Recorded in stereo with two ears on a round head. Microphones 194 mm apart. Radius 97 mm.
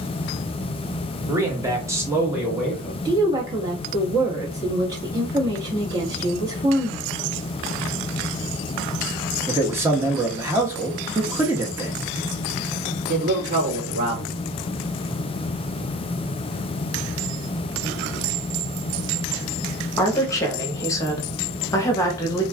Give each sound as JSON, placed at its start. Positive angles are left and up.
{"t": 1.3, "sound": "a man speaking", "side_deg": -15, "distance_m": 0.8}
{"t": 3.0, "sound": "a woman speaking", "side_deg": -15, "distance_m": 1.2}
{"t": 9.5, "sound": "a man speaking", "side_deg": -10, "distance_m": 0.7}
{"t": 13.1, "sound": "a man speaking", "side_deg": -50, "distance_m": 2.0}
{"t": 20.0, "sound": "a woman speaking", "side_deg": 15, "distance_m": 0.8}